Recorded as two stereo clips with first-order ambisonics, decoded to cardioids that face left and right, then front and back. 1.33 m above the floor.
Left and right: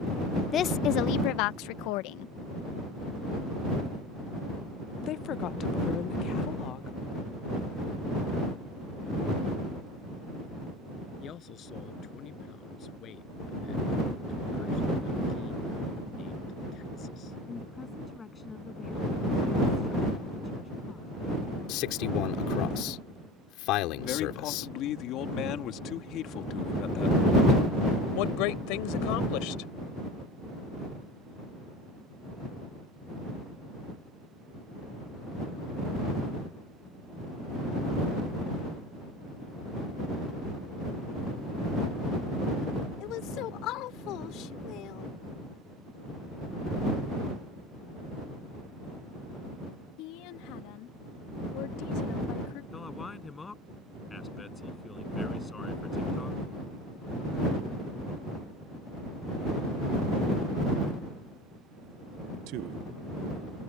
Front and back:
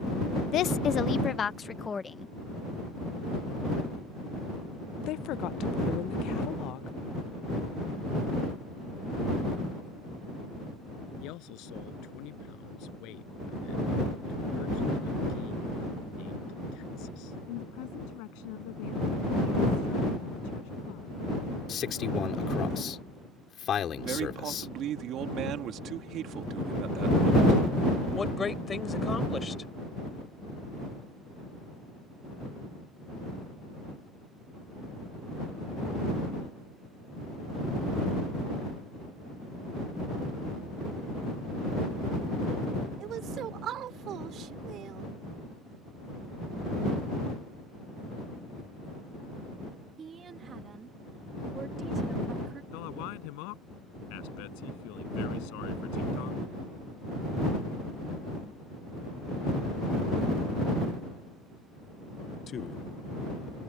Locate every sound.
0.5 s a woman speaking: 35° left; by 2.3 s 80° left
5.0 s a woman speaking: 40° left
11.2 s a man speaking: 35° left
17.5 s a woman speaking: 15° left
21.7 s a man speaking: 60° left
24.0 s a man speaking: 135° left
28.1 s a woman speaking: 75° left
43.0 s a woman speaking: 130° left
50.0 s a woman speaking: 115° left
52.7 s a man speaking: 15° left
62.5 s a man speaking: 60° right